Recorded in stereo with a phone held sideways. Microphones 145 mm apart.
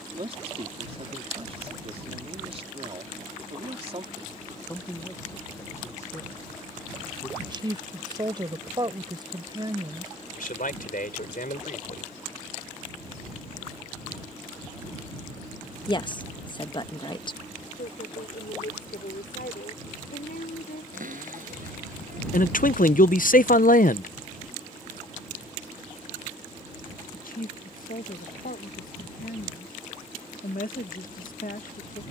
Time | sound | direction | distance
0.1 | a man speaking | 45° right (ahead or behind) | ?
4.6 | a man speaking | 20° left (ahead or behind) | ?
7.4 | a woman speaking | 30° right (ahead or behind) | ?
10.3 | a man speaking | 75° left (ahead or behind) | ?
15.9 | a woman speaking | 30° left (ahead or behind) | ?
17.8 | a woman speaking | 90° left | ?
20.9 | a cupboard door | 65° right (ahead or behind) | ?
22.3 | a man speaking | 70° left (ahead or behind) | ?
27.1 | a woman speaking | 75° left (ahead or behind) | ?